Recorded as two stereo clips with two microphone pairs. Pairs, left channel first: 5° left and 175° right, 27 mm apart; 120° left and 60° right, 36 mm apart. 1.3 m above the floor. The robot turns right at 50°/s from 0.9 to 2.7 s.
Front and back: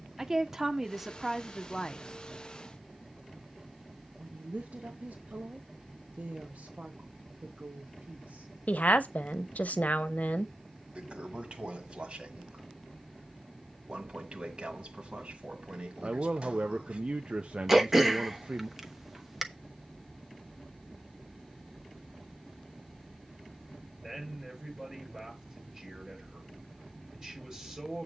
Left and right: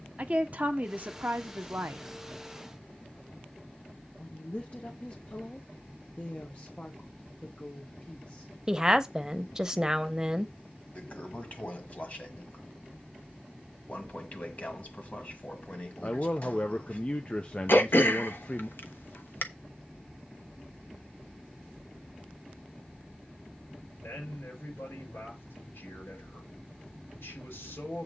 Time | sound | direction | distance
0.2 | a woman speaking | 100° right | 1.0 m
4.2 | a woman speaking | 170° left | 1.5 m
8.7 | a woman speaking | 15° left | 0.8 m
10.9 | a toilet flushing | 155° left | 1.7 m
16.0 | a man speaking | 165° left | 0.7 m
17.7 | throat clearing | 105° left | 1.1 m
24.0 | a man speaking | 110° left | 6.5 m